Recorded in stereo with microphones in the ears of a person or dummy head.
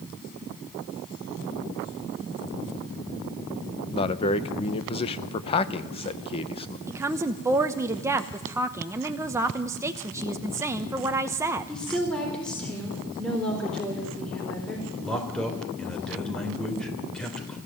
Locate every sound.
3.9 s a man speaking: 30° left (ahead or behind), 0.9 m
6.9 s a woman speaking: 10° right (ahead or behind), 0.9 m
11.7 s a woman speaking: 5° left (ahead or behind), 4 m
15.0 s a man speaking: 5° left (ahead or behind), 3.5 m